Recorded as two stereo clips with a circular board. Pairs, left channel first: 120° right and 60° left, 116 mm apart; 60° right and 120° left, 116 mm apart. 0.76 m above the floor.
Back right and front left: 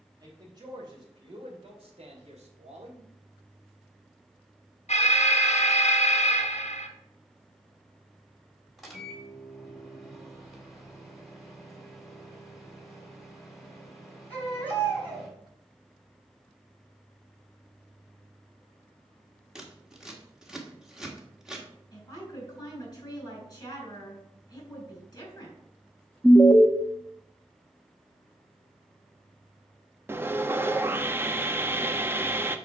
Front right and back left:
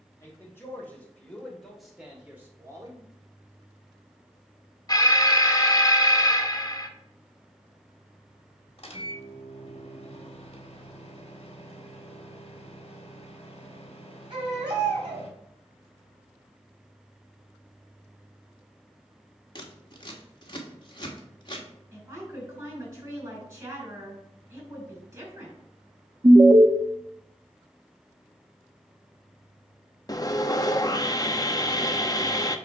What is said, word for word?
Make the Georges view and don't stand here squalling. If I could climb a tree like Chatterer, it would be different.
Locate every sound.
0.2 s a man speaking: 5° left, 3 m; by 3.1 s 65° left, 2 m
4.9 s an alarm: 115° right, 0.9 m
8.8 s a microwave: 30° right, 1.7 m
14.3 s a baby crying: 160° left, 4 m
19.6 s scissors: 25° right, 1.4 m
21.9 s a woman speaking: straight behind, 5 m
26.2 s an alarm: 155° left, 0.8 m
30.1 s sawing: 5° right, 0.6 m